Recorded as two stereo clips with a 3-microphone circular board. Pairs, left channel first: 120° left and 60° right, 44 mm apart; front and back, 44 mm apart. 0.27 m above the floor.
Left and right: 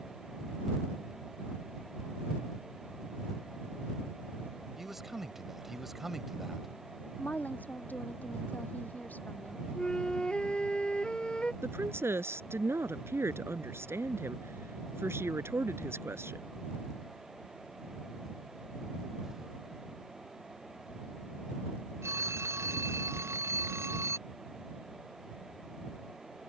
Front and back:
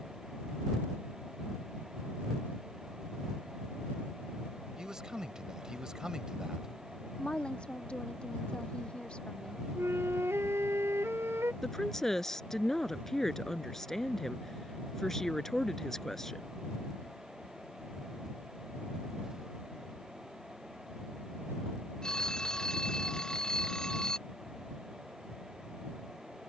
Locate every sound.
4.8 s a man speaking: 135° right
7.2 s a woman speaking: 65° left
9.8 s a flute: 175° right
11.6 s a woman speaking: 80° right
22.0 s a phone ringing: 75° right